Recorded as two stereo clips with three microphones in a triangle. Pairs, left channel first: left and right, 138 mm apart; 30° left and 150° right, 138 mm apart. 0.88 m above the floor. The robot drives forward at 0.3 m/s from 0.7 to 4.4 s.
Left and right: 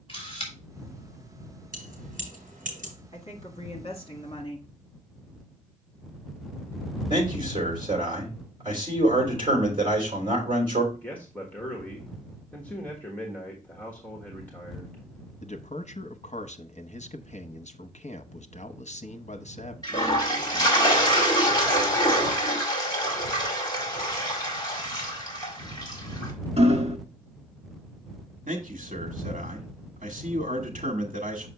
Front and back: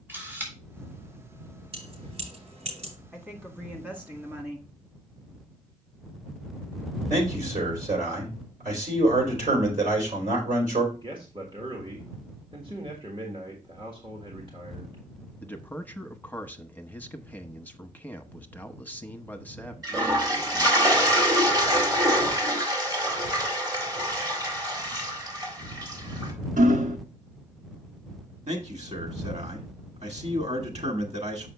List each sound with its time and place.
0.1 s a camera shutter: 140° left, 2.5 m
1.7 s keys jangling: 105° right, 3.5 m; by 2.9 s 110° right, 4 m
3.1 s a woman speaking: 125° left, 1.8 m; by 4.7 s 135° left, 2 m
7.1 s a man speaking: 140° right, 3 m
10.9 s a man speaking: 165° left, 1.4 m
15.4 s a man speaking: 105° left, 0.7 m
19.8 s a toilet flushing: 150° left, 1.9 m
26.6 s hammering: 135° right, 1.0 m
28.5 s a man speaking: 115° right, 1.8 m